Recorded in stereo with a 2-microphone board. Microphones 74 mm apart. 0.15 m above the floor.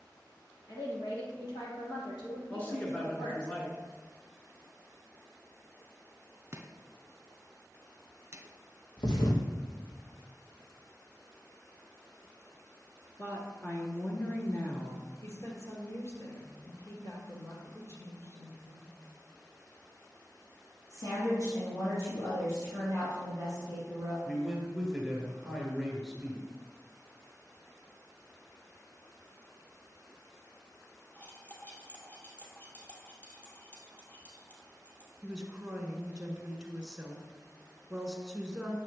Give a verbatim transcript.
At any rate, it can be tried for a month or two. We'll see about it very late. But I'm wondering now, he spent some years there, and he got the luck to change him. Sanders and one or two others turned out to investigate the road. They went with it at a high rate of speed. He was crying gently to herself, whilst Suzanne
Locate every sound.
0.7 s a woman speaking: 70° left (ahead or behind), 3.5 m
2.5 s a man speaking: 25° left (ahead or behind), 1.7 m
6.5 s chopping: 35° right (ahead or behind), 1.0 m
9.0 s a thud: 80° left, 1.4 m
13.2 s a woman speaking: 30° left (ahead or behind), 1.7 m
15.2 s a woman speaking: 45° left (ahead or behind), 3 m
20.9 s a woman speaking: 55° left (ahead or behind), 3.5 m
24.2 s a man speaking: centre (ahead or behind), 1.8 m
31.1 s cutlery clinking: 30° left (ahead or behind), 2 m
35.2 s a woman speaking: 10° right (ahead or behind), 1.4 m